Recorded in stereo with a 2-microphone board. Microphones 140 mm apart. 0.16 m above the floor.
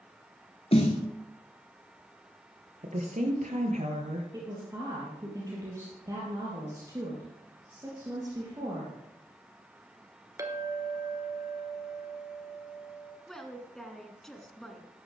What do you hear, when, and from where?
0.7 s a snare drum: 45° left (ahead or behind), 1.8 m
2.8 s a woman speaking: 65° right (ahead or behind), 3.5 m
4.3 s a woman speaking: 25° right (ahead or behind), 4 m
10.4 s a clink: 25° right (ahead or behind), 1.6 m
13.3 s a woman speaking: 5° left (ahead or behind), 1.7 m